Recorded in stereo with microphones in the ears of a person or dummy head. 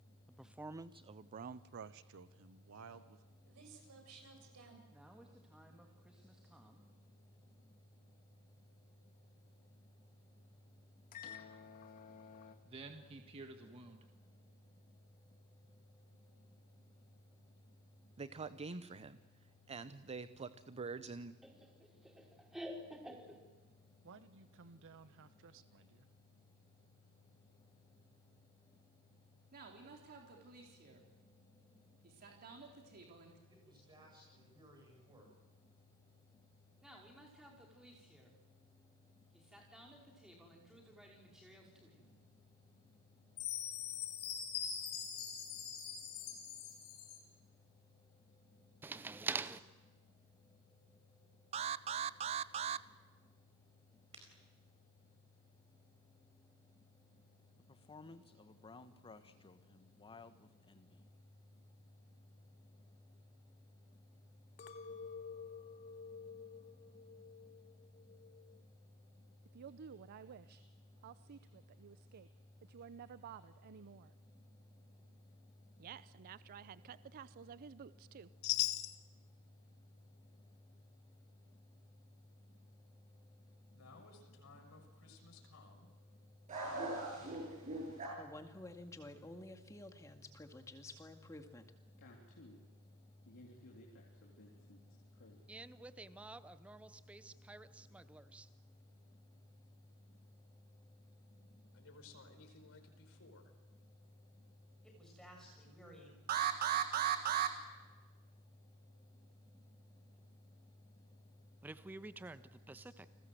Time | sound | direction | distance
0.3 | a man speaking | 5° left (ahead or behind) | 0.9 m
3.5 | a woman speaking | 85° right | 8 m
4.9 | a man speaking | 5° right (ahead or behind) | 2 m
11.1 | a microwave | 45° left (ahead or behind) | 1.9 m
12.7 | a man speaking | 30° right (ahead or behind) | 1.9 m
18.2 | a man speaking | 30° right (ahead or behind) | 1.0 m
21.4 | laughter | 5° right (ahead or behind) | 5.5 m
24.0 | a man speaking | 65° right (ahead or behind) | 1.5 m
29.5 | a man speaking | 50° right (ahead or behind) | 3.5 m
33.5 | a man speaking | 20° right (ahead or behind) | 9 m
36.8 | a man speaking | centre (ahead or behind) | 5.5 m
43.4 | a chime | 55° left (ahead or behind) | 6.5 m
48.8 | a crack | 10° right (ahead or behind) | 0.8 m
51.5 | an alarm | 30° right (ahead or behind) | 0.6 m
54.1 | breaking glass | 30° right (ahead or behind) | 4 m
57.6 | a man speaking | 30° left (ahead or behind) | 1.4 m
64.6 | a clink | 40° left (ahead or behind) | 1.0 m
69.5 | a woman speaking | 50° right (ahead or behind) | 0.8 m
75.8 | a woman speaking | 50° right (ahead or behind) | 0.7 m
78.4 | a chime | 60° left (ahead or behind) | 1.1 m
83.7 | a man speaking | 85° left | 6.5 m
86.5 | a dog barking | 35° right (ahead or behind) | 7.5 m
88.2 | a woman speaking | 15° left (ahead or behind) | 2 m
92.0 | a man speaking | 70° left (ahead or behind) | 3.5 m
95.5 | a woman speaking | 10° right (ahead or behind) | 1.1 m
101.7 | a man speaking | 80° left | 5 m
104.8 | a man speaking | 5° left (ahead or behind) | 7 m
106.3 | an alarm | 45° right (ahead or behind) | 1.6 m
111.6 | a man speaking | 10° right (ahead or behind) | 1.1 m